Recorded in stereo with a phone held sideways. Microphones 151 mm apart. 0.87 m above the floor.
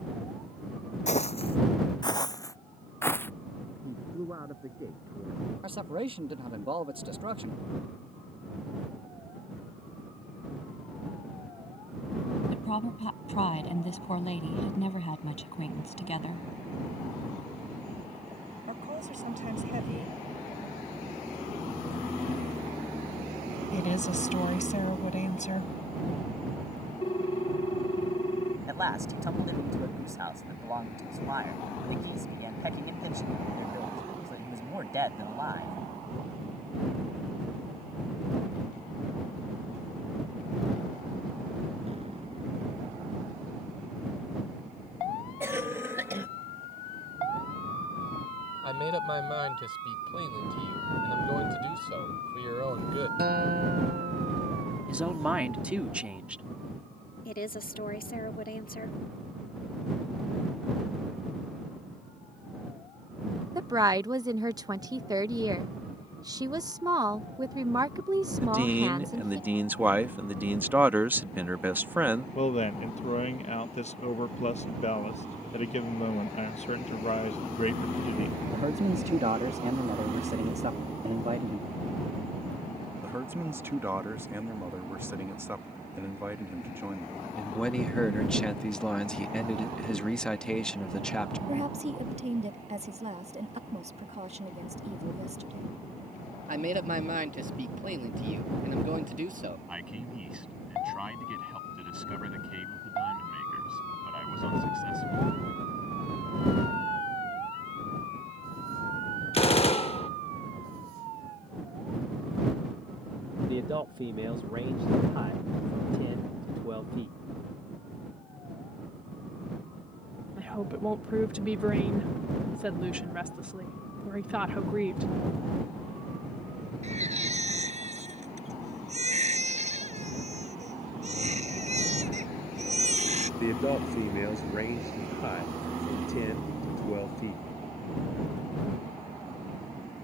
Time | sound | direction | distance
1.1 | footsteps | 50° left (ahead or behind) | ?
3.8 | a man speaking | 20° right (ahead or behind) | ?
5.6 | a man speaking | 35° right (ahead or behind) | ?
12.5 | a woman speaking | 45° left (ahead or behind) | ?
18.7 | a woman speaking | 55° right (ahead or behind) | ?
23.7 | a woman speaking | 50° left (ahead or behind) | ?
27.0 | a ringtone | 40° left (ahead or behind) | ?
28.7 | a man speaking | 20° right (ahead or behind) | ?
41.9 | an explosion | 40° right (ahead or behind) | ?
45.4 | a cough | 15° right (ahead or behind) | ?
48.6 | a man speaking | 35° right (ahead or behind) | ?
53.2 | a guitar | 85° right | ?
54.9 | a man speaking | 5° right (ahead or behind) | ?
57.2 | a woman speaking | 70° left (ahead or behind) | ?
63.5 | a woman speaking | 25° right (ahead or behind) | ?
68.4 | a man speaking | 10° right (ahead or behind) | ?
72.3 | a man speaking | 45° left (ahead or behind) | ?
78.5 | a man speaking | 45° right (ahead or behind) | ?
83.0 | a man speaking | 15° right (ahead or behind) | ?
87.4 | a man speaking | 5° left (ahead or behind) | ?
91.5 | a woman speaking | 45° right (ahead or behind) | ?
96.5 | a man speaking | 60° right (ahead or behind) | ?
99.7 | a man speaking | 5° right (ahead or behind) | ?
109.3 | a gunshot | 40° left (ahead or behind) | ?
113.5 | a man speaking | 30° right (ahead or behind) | ?
120.4 | a woman speaking | 5° right (ahead or behind) | ?
126.8 | a baby crying | 50° right (ahead or behind) | ?
133.4 | a man speaking | 20° left (ahead or behind) | ?